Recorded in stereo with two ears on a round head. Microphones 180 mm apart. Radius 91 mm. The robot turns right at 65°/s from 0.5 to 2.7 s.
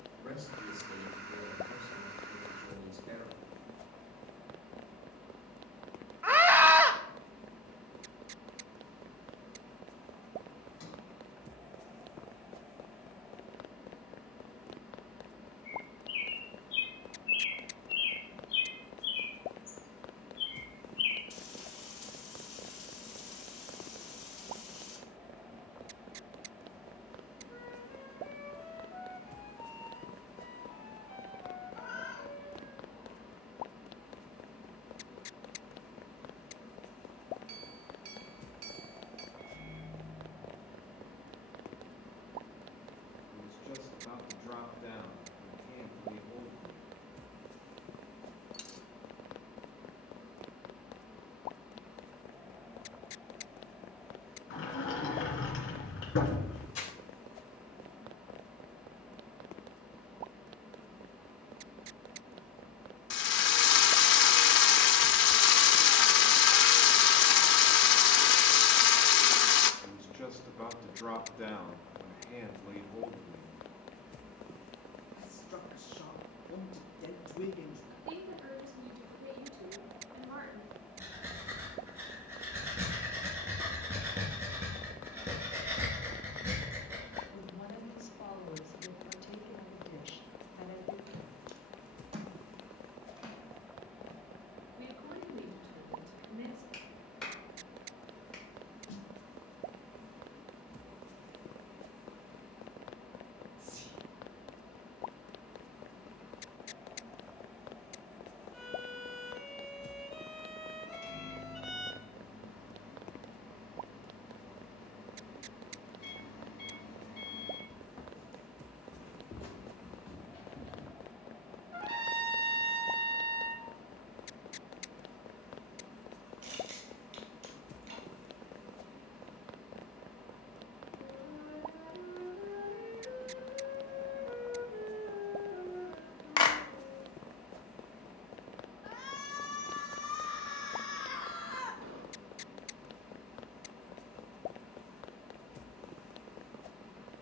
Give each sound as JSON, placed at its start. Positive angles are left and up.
{"t": 0.2, "sound": "a man speaking", "azimuth_deg": 180, "distance_m": 2.5}
{"t": 6.2, "sound": "a scream", "side_deg": -10, "distance_m": 0.7}
{"t": 10.8, "sound": "a sliding door", "side_deg": 80, "distance_m": 3.0}
{"t": 15.7, "sound": "a bird", "side_deg": 70, "distance_m": 2.5}
{"t": 21.3, "sound": "frying", "side_deg": 65, "distance_m": 4.5}
{"t": 27.5, "sound": "a flute", "side_deg": 30, "distance_m": 4.0}
{"t": 31.7, "sound": "a cat meowing", "side_deg": 60, "distance_m": 2.0}
{"t": 37.5, "sound": "a clink", "side_deg": -70, "distance_m": 1.1}
{"t": 39.4, "sound": "a microwave", "side_deg": -35, "distance_m": 5.0}
{"t": 43.3, "sound": "a man speaking", "side_deg": 15, "distance_m": 1.2}
{"t": 48.5, "sound": "a dropped coin", "side_deg": 5, "distance_m": 0.6}
{"t": 54.5, "sound": "a sliding door", "side_deg": 65, "distance_m": 3.0}
{"t": 56.8, "sound": "crumpling", "side_deg": 35, "distance_m": 3.5}
{"t": 63.1, "sound": "a drill", "side_deg": 60, "distance_m": 0.6}
{"t": 69.8, "sound": "a man speaking", "side_deg": 5, "distance_m": 1.1}
{"t": 75.2, "sound": "a man speaking", "side_deg": 55, "distance_m": 0.9}
{"t": 77.9, "sound": "a woman speaking", "side_deg": -60, "distance_m": 1.0}
{"t": 81.0, "sound": "breathing", "side_deg": -10, "distance_m": 2.5}
{"t": 87.3, "sound": "a woman speaking", "side_deg": 60, "distance_m": 1.5}
{"t": 91.1, "sound": "footsteps", "side_deg": -60, "distance_m": 1.4}
{"t": 94.8, "sound": "a woman speaking", "side_deg": -50, "distance_m": 2.0}
{"t": 96.7, "sound": "a clap", "side_deg": 5, "distance_m": 2.5}
{"t": 98.9, "sound": "a snare drum", "side_deg": 60, "distance_m": 0.8}
{"t": 103.6, "sound": "whispering", "side_deg": -60, "distance_m": 2.5}
{"t": 108.5, "sound": "a violin", "side_deg": 0, "distance_m": 1.0}
{"t": 110.9, "sound": "a microwave", "side_deg": 50, "distance_m": 1.3}
{"t": 117.7, "sound": "footsteps", "side_deg": 20, "distance_m": 1.3}
{"t": 121.7, "sound": "a trumpet", "side_deg": -20, "distance_m": 1.4}
{"t": 126.4, "sound": "crushing", "side_deg": -80, "distance_m": 3.5}
{"t": 130.9, "sound": "a flute", "side_deg": -45, "distance_m": 2.0}
{"t": 136.4, "sound": "a clap", "side_deg": 20, "distance_m": 0.7}
{"t": 138.8, "sound": "a shout", "side_deg": 25, "distance_m": 1.0}
{"t": 141.8, "sound": "an explosion", "side_deg": -65, "distance_m": 0.8}